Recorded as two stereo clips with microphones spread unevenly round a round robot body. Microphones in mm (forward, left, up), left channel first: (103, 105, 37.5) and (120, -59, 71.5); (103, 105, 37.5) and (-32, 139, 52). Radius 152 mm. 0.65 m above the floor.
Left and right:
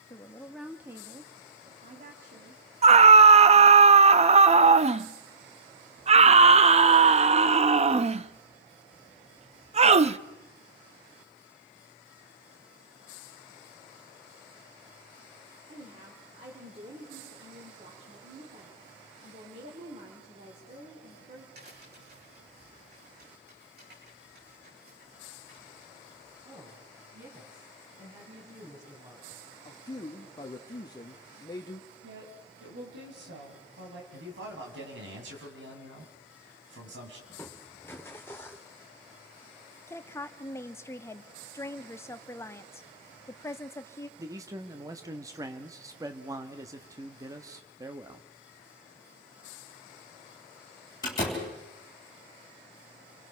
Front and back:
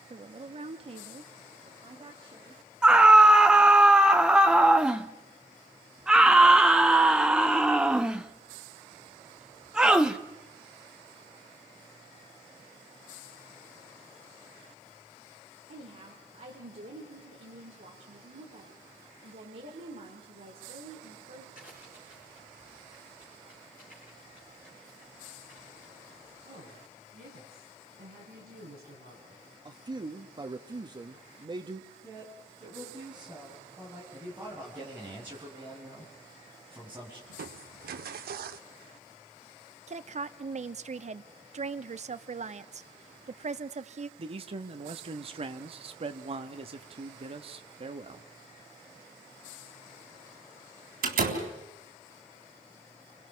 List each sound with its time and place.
0.1 s a woman speaking: 135° left, 1.3 m; by 2.6 s 125° right, 2.5 m
2.8 s a scream: 105° right, 0.7 m
15.7 s a woman speaking: 150° right, 2.5 m
21.6 s a crack: 65° right, 7.5 m
26.4 s a woman speaking: 160° right, 5 m
29.6 s a man speaking: 120° left, 1.1 m
32.0 s a woman speaking: 105° right, 5.5 m
34.1 s a man speaking: 110° right, 4.5 m
37.3 s crushing: straight behind, 0.6 m
39.9 s a woman speaking: 155° left, 0.8 m
44.2 s a man speaking: 160° right, 1.0 m
51.0 s a door slam: 170° left, 4 m